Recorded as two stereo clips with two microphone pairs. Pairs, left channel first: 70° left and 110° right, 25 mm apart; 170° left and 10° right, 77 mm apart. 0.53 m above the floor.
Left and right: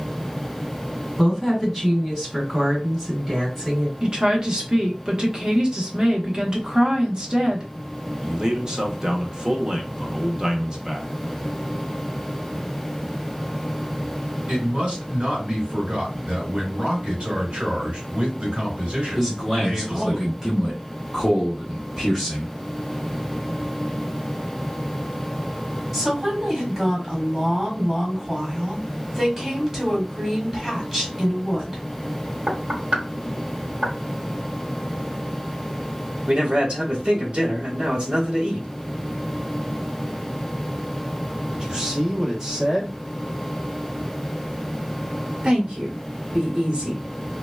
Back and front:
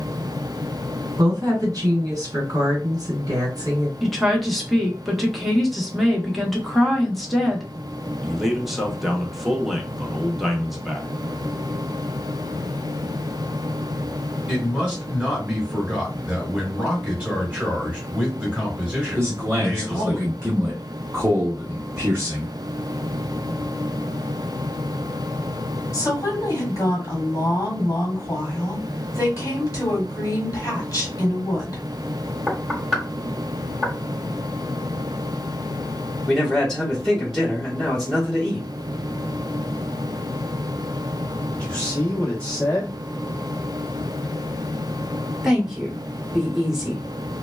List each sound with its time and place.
1.2 s a woman speaking: 20° right, 1.7 m
4.0 s a woman speaking: 100° right, 0.8 m
8.2 s a man speaking: 90° right, 0.7 m
14.5 s a man speaking: 80° right, 1.6 m
19.2 s a man speaking: 25° right, 1.0 m
25.9 s a woman speaking: 175° right, 1.4 m
32.5 s knocking: 95° right, 1.4 m
36.3 s a man speaking: 105° right, 1.2 m
41.5 s a man speaking: 135° right, 0.8 m
45.4 s a woman speaking: 90° right, 1.3 m